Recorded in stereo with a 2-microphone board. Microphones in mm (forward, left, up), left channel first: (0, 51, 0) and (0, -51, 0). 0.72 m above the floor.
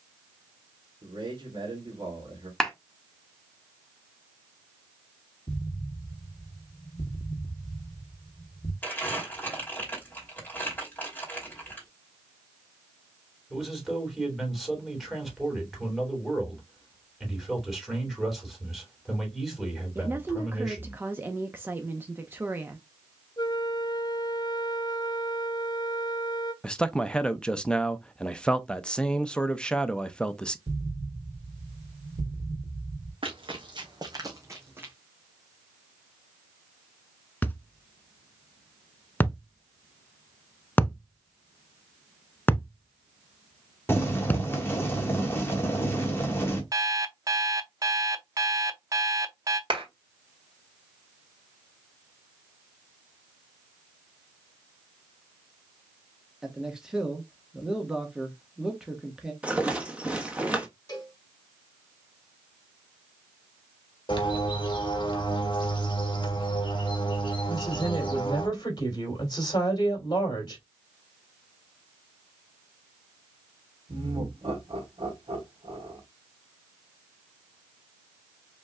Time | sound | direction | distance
1.0 | a man speaking | 50° right (ahead or behind) | 1.9 m
2.6 | a clap | 5° left (ahead or behind) | 1.5 m
5.5 | an explosion | 45° left (ahead or behind) | 1.0 m
8.8 | crumpling | 20° left (ahead or behind) | 2.5 m
13.5 | a man speaking | centre (ahead or behind) | 3 m
19.9 | a woman speaking | 20° right (ahead or behind) | 0.7 m
23.4 | a flute | 45° left (ahead or behind) | 0.5 m
26.6 | a man speaking | 10° left (ahead or behind) | 0.5 m
30.7 | an explosion | 65° right (ahead or behind) | 2 m
33.2 | running footsteps | 60° right (ahead or behind) | 1.9 m
37.4 | a thud | 20° left (ahead or behind) | 0.7 m
43.9 | boiling | 25° left (ahead or behind) | 1.6 m
46.7 | an alarm clock | 35° right (ahead or behind) | 0.6 m
49.7 | a clap | 60° right (ahead or behind) | 2.0 m
56.4 | a man speaking | 5° right (ahead or behind) | 1.0 m
59.4 | a rattle | 15° right (ahead or behind) | 1.0 m
60.9 | a cowbell | 40° left (ahead or behind) | 2.5 m
64.1 | a bird | 55° left (ahead or behind) | 1.8 m
67.5 | a woman speaking | 45° left (ahead or behind) | 2.5 m
73.9 | laughter | 75° right (ahead or behind) | 2 m